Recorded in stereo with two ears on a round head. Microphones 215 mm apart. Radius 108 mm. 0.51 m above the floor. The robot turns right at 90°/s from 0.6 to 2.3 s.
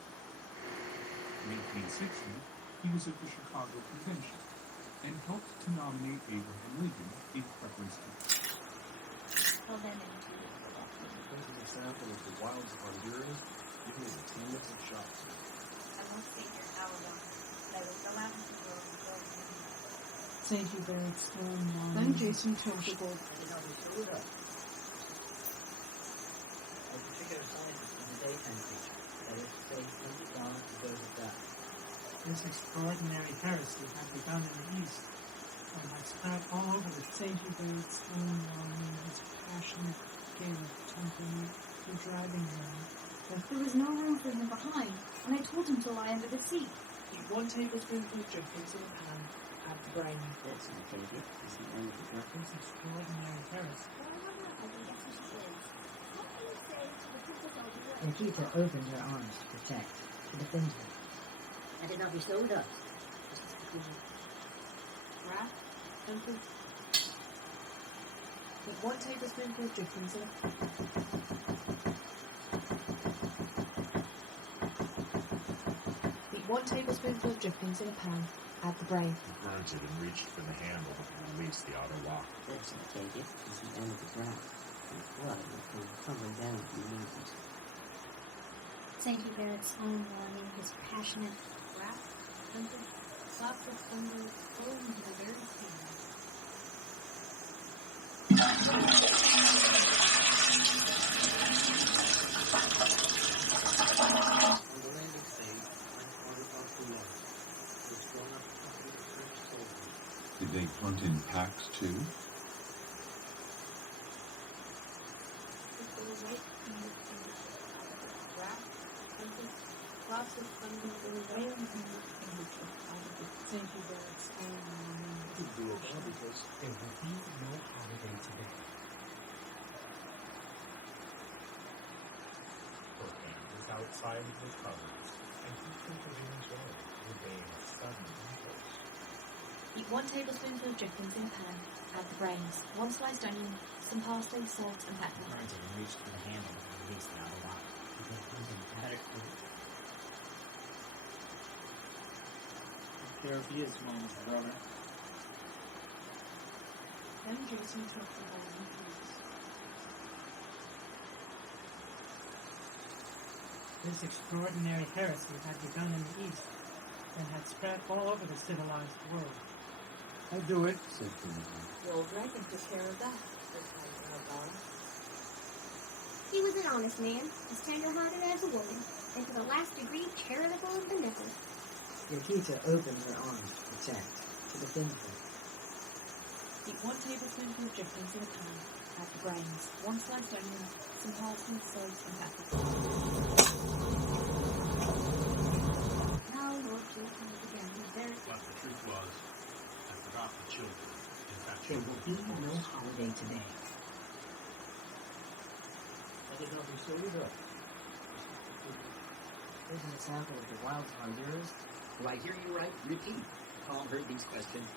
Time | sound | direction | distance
1.4 | a man speaking | 65° left | 1.0 m
8.2 | chewing | 45° right (ahead or behind) | 0.9 m
9.7 | a woman speaking | 25° left (ahead or behind) | 1.5 m
11.2 | a man speaking | 5° left (ahead or behind) | 0.8 m
16.0 | a woman speaking | 30° right (ahead or behind) | 1.8 m
20.4 | a woman speaking | 20° left (ahead or behind) | 0.7 m
21.9 | a woman speaking | 15° right (ahead or behind) | 0.6 m
23.3 | a woman speaking | 20° left (ahead or behind) | 1.5 m
25.4 | keys jangling | 10° left (ahead or behind) | 0.5 m
26.9 | a man speaking | 25° left (ahead or behind) | 1.4 m
32.2 | a man speaking | 20° right (ahead or behind) | 1.6 m
37.1 | a woman speaking | 25° left (ahead or behind) | 0.7 m
43.5 | a woman speaking | 5° right (ahead or behind) | 1.2 m
47.1 | a woman speaking | 25° left (ahead or behind) | 1.4 m
50.4 | a man speaking | 30° right (ahead or behind) | 0.8 m
52.3 | a man speaking | 25° right (ahead or behind) | 0.9 m
54.0 | a woman speaking | 20° left (ahead or behind) | 1.8 m
58.0 | a man speaking | 5° left (ahead or behind) | 0.8 m
61.8 | a woman speaking | 40° right (ahead or behind) | 0.9 m
65.2 | a woman speaking | 35° left (ahead or behind) | 0.8 m
66.9 | dishes clattering | 35° right (ahead or behind) | 0.8 m
68.7 | a woman speaking | 15° left (ahead or behind) | 0.7 m
70.4 | knocking | 40° right (ahead or behind) | 1.7 m
76.3 | a woman speaking | 15° left (ahead or behind) | 0.7 m
79.2 | a man speaking | 40° right (ahead or behind) | 0.9 m
82.5 | a man speaking | 20° left (ahead or behind) | 0.9 m
89.0 | a woman speaking | 35° right (ahead or behind) | 0.9 m
91.7 | a woman speaking | 45° right (ahead or behind) | 1.2 m
98.3 | a toilet flushing | 50° right (ahead or behind) | 0.6 m
104.7 | a man speaking | 45° right (ahead or behind) | 0.9 m
110.4 | a man speaking | 20° right (ahead or behind) | 0.7 m
115.8 | a woman speaking | 25° right (ahead or behind) | 1.2 m
118.3 | a woman speaking | 15° left (ahead or behind) | 1.5 m
120.8 | a woman speaking | 30° right (ahead or behind) | 0.8 m
123.4 | a woman speaking | 25° right (ahead or behind) | 0.7 m
125.3 | a man speaking | 25° left (ahead or behind) | 0.7 m
126.6 | a woman speaking | 10° left (ahead or behind) | 1.6 m
133.0 | a man speaking | 10° left (ahead or behind) | 1.8 m
139.8 | a woman speaking | 45° right (ahead or behind) | 1.0 m
145.1 | a man speaking | 10° right (ahead or behind) | 1.1 m
148.0 | a man speaking | 15° right (ahead or behind) | 1.4 m
153.0 | a man speaking | 30° left (ahead or behind) | 0.8 m
157.2 | a woman speaking | 15° left (ahead or behind) | 1.6 m
163.8 | a man speaking | 30° right (ahead or behind) | 1.1 m
170.3 | a man speaking | 15° right (ahead or behind) | 1.0 m
171.8 | a woman speaking | 30° right (ahead or behind) | 1.4 m
176.3 | a woman speaking | 35° left (ahead or behind) | 0.9 m
182.1 | a man speaking | 30° left (ahead or behind) | 0.7 m
186.7 | a woman speaking | 25° right (ahead or behind) | 0.7 m
192.5 | a splash | 25° right (ahead or behind) | 0.8 m
196.3 | a woman speaking | 5° right (ahead or behind) | 1.3 m
198.2 | a man speaking | 35° right (ahead or behind) | 1.3 m
201.7 | a woman speaking | 35° left (ahead or behind) | 1.3 m
206.3 | a woman speaking | 25° left (ahead or behind) | 1.0 m
209.7 | a man speaking | 15° right (ahead or behind) | 0.8 m
212.0 | a man speaking | 35° right (ahead or behind) | 1.0 m